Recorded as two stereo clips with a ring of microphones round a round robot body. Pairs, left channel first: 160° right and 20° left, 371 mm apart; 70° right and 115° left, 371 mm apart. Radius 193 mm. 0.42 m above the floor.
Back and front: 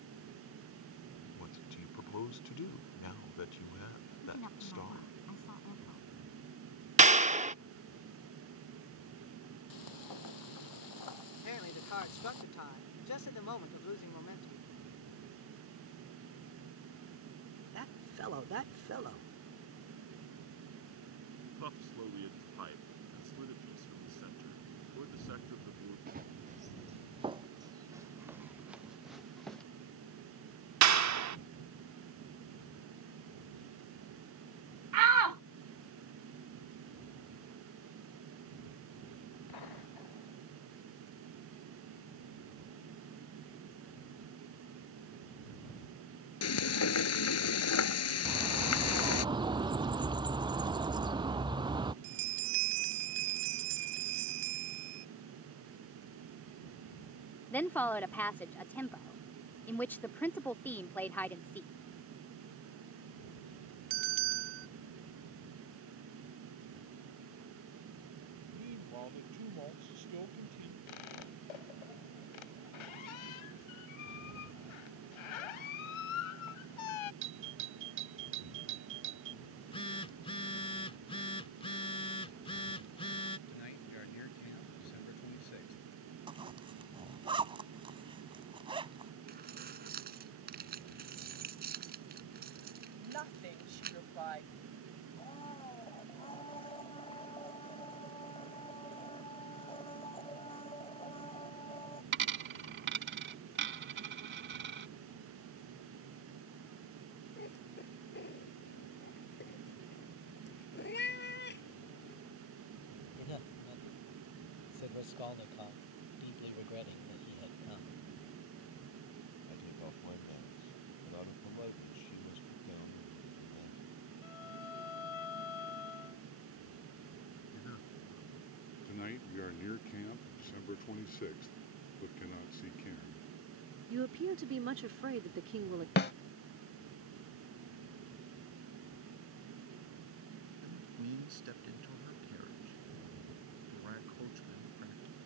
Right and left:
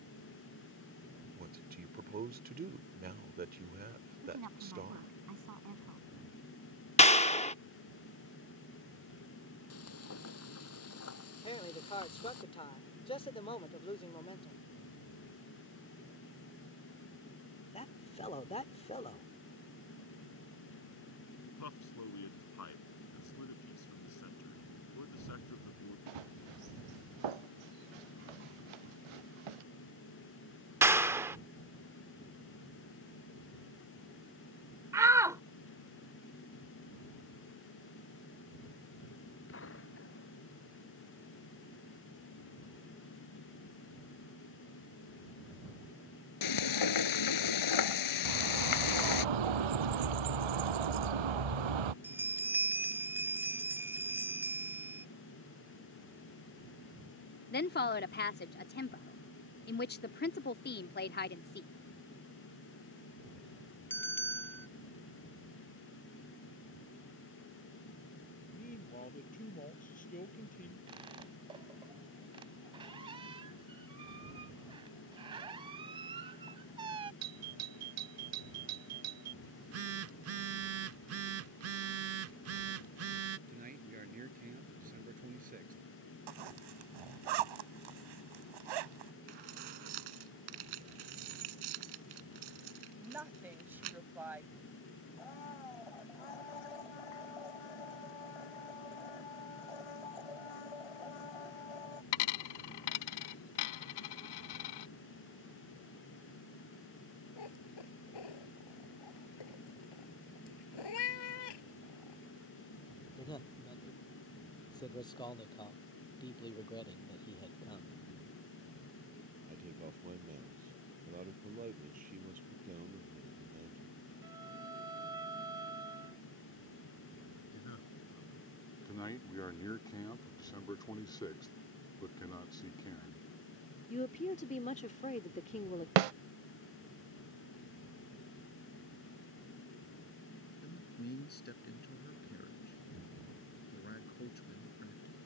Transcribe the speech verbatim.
What do you propose to do now that you have that Looking up from star? My work, I saw Ethel. Apparently the car struck the tar, just at the moment of losing momentum. That fellow, that fellow. He puffed slowly at his pipe and slid a piece from the center toward the sector of the board. Then followed a passage, a tempo, in which the principal theme played hide-and-seek. Meanwhile, the tumults still continue. Nothing, she replied. said Raskolnikov, deeply regretting that he had come. I take off my mask, but out of politeness she must prepare your bed and enter. Enough. Tonight we are near camp, December twenty-sixth, but cannot see Karen. You appear to be much afraid that the king will... Then the queen stepped into her carriage. The royal coachman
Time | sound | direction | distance
1.4 | a man speaking | 175° left | ?
4.2 | a woman speaking | 155° left | ?
7.0 | a clap | 20° right | ?
9.7 | frying | 120° right | ?
11.4 | a man speaking | 140° right | ?
17.7 | a man speaking | straight ahead | ?
21.4 | a man speaking | 20° right | ?
26.1 | running footsteps | 90° left | ?
30.8 | a clap | 30° left | ?
34.9 | a shout | 30° left | ?
39.5 | a gunshot | 125° right | ?
46.4 | frying | 105° right | ?
48.2 | a bird | 100° left | ?
52.0 | a bell | 30° left | ?
57.5 | a woman speaking | 80° right | ?
63.9 | a bell | 10° left | ?
68.5 | a man speaking | straight ahead | ?
70.9 | a squeak | 170° right | ?
77.2 | a doorbell | 75° left | ?
79.4 | a phone buzzing | 135° left | ?
83.5 | a man speaking | straight behind | ?
86.3 | a zipper | 100° left | ?
89.3 | keys jangling | 90° left | ?
93.0 | a woman speaking | 30° left | ?
95.2 | a blender | 80° right | ?
102.1 | a dropped coin | 40° right | ?
107.4 | a cat meowing | 95° right | ?
113.2 | a man speaking | 145° right | ?
119.5 | a man speaking | straight behind | ?
124.2 | a violin | 165° right | ?
127.5 | a man speaking | 110° right | ?
128.8 | a man speaking | 135° right | ?
133.9 | a woman speaking | 5° right | ?
136.0 | a snare drum | 135° left | ?
140.6 | a man speaking | 5° right | ?